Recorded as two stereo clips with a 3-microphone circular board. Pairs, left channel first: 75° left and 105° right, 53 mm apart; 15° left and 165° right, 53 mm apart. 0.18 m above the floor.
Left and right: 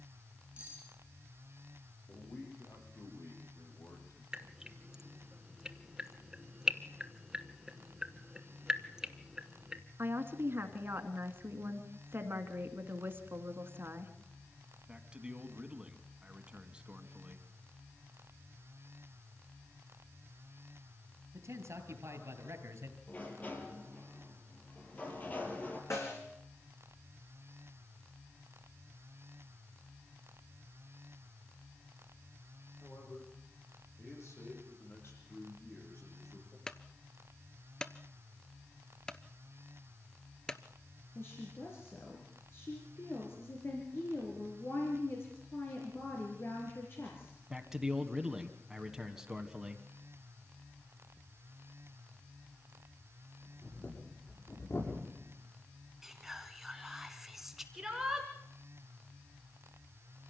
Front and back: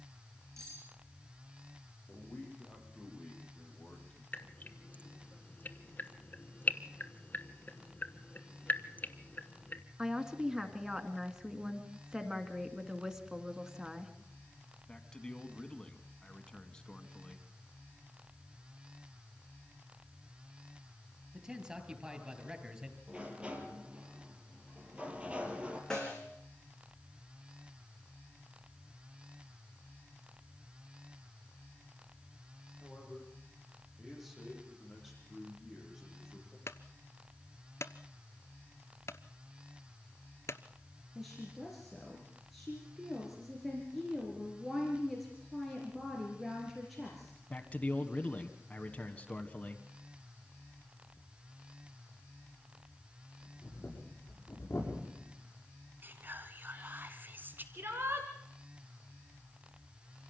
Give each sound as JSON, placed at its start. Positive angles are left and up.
{"t": 0.6, "sound": "cutlery clinking", "azimuth_deg": -170, "distance_m": 6.0}
{"t": 2.1, "sound": "a man speaking", "azimuth_deg": 85, "distance_m": 7.0}
{"t": 4.3, "sound": "dripping", "azimuth_deg": -30, "distance_m": 1.1}
{"t": 10.0, "sound": "a woman speaking", "azimuth_deg": -95, "distance_m": 2.5}
{"t": 14.9, "sound": "a man speaking", "azimuth_deg": -45, "distance_m": 1.9}
{"t": 21.3, "sound": "a man speaking", "azimuth_deg": -90, "distance_m": 3.0}
{"t": 23.1, "sound": "a sliding door", "azimuth_deg": 130, "distance_m": 3.5}
{"t": 25.9, "sound": "a snare drum", "azimuth_deg": 95, "distance_m": 5.5}
{"t": 32.8, "sound": "a man speaking", "azimuth_deg": 105, "distance_m": 9.0}
{"t": 36.7, "sound": "a clunk", "azimuth_deg": 0, "distance_m": 0.9}
{"t": 41.1, "sound": "a woman speaking", "azimuth_deg": 105, "distance_m": 3.5}
{"t": 47.5, "sound": "a man speaking", "azimuth_deg": -25, "distance_m": 1.2}
{"t": 53.4, "sound": "breathing", "azimuth_deg": 55, "distance_m": 8.5}
{"t": 56.0, "sound": "whispering", "azimuth_deg": 175, "distance_m": 1.4}
{"t": 57.7, "sound": "a shout", "azimuth_deg": 175, "distance_m": 2.0}